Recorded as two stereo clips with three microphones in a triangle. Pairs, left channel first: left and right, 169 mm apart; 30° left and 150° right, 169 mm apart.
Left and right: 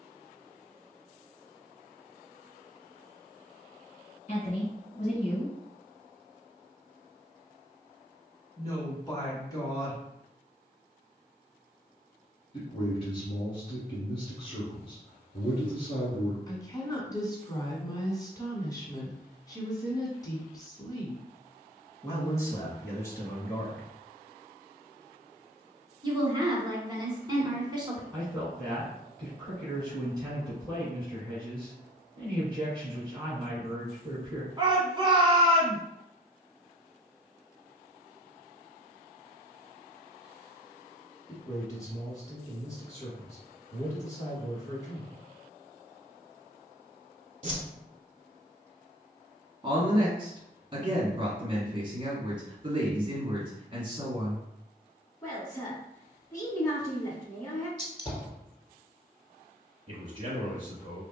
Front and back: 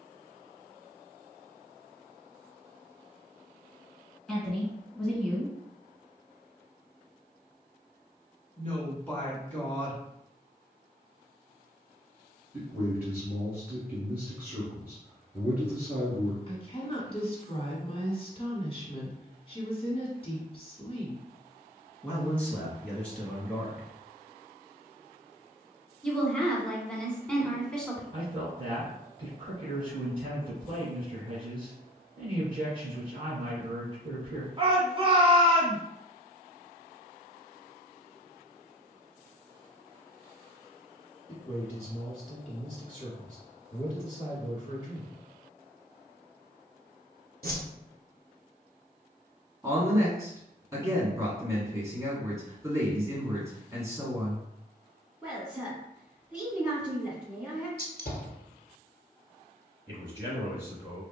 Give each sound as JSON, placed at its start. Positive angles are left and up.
{"t": 4.3, "sound": "a woman speaking", "azimuth_deg": 115, "distance_m": 1.9}
{"t": 8.6, "sound": "a woman speaking", "azimuth_deg": 95, "distance_m": 1.7}
{"t": 12.5, "sound": "a man speaking", "azimuth_deg": 135, "distance_m": 1.7}
{"t": 16.5, "sound": "a woman speaking", "azimuth_deg": 45, "distance_m": 1.3}
{"t": 22.0, "sound": "a man speaking", "azimuth_deg": 95, "distance_m": 1.1}
{"t": 26.0, "sound": "a woman speaking", "azimuth_deg": -50, "distance_m": 1.3}
{"t": 28.1, "sound": "a man speaking", "azimuth_deg": 170, "distance_m": 2.0}
{"t": 34.6, "sound": "a shout", "azimuth_deg": -125, "distance_m": 1.3}
{"t": 41.3, "sound": "a man speaking", "azimuth_deg": 40, "distance_m": 1.3}
{"t": 47.4, "sound": "a whoosh", "azimuth_deg": -130, "distance_m": 0.7}
{"t": 49.6, "sound": "a woman speaking", "azimuth_deg": -95, "distance_m": 1.7}
{"t": 55.2, "sound": "a woman speaking", "azimuth_deg": 135, "distance_m": 1.7}
{"t": 57.8, "sound": "a gunshot", "azimuth_deg": 35, "distance_m": 1.1}
{"t": 59.9, "sound": "a man speaking", "azimuth_deg": -95, "distance_m": 1.4}